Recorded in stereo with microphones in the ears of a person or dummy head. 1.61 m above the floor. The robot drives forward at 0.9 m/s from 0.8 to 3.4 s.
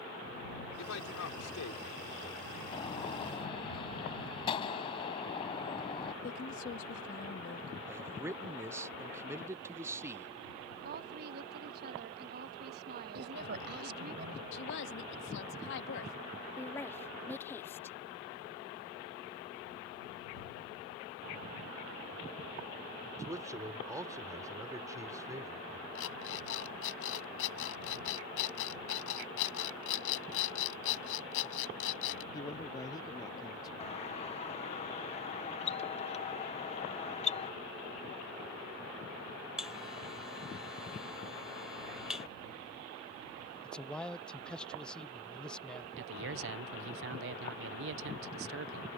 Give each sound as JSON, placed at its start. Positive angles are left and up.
{"t": 0.8, "sound": "a man speaking", "side_deg": 80}
{"t": 2.7, "sound": "a gunshot", "side_deg": 25}
{"t": 6.2, "sound": "a woman speaking", "side_deg": 45}
{"t": 7.9, "sound": "a man speaking", "side_deg": -15}
{"t": 10.8, "sound": "a woman speaking", "side_deg": -55}
{"t": 13.1, "sound": "a woman speaking", "side_deg": -55}
{"t": 14.5, "sound": "a woman speaking", "side_deg": 65}
{"t": 16.6, "sound": "a woman speaking", "side_deg": 10}
{"t": 23.2, "sound": "a man speaking", "side_deg": -20}
{"t": 25.9, "sound": "an alarm clock", "side_deg": 70}
{"t": 32.3, "sound": "a man speaking", "side_deg": 20}
{"t": 33.8, "sound": "a doorbell", "side_deg": 30}
{"t": 39.6, "sound": "a buzzer", "side_deg": -5}
{"t": 43.6, "sound": "a man speaking", "side_deg": 5}
{"t": 46.0, "sound": "a man speaking", "side_deg": -70}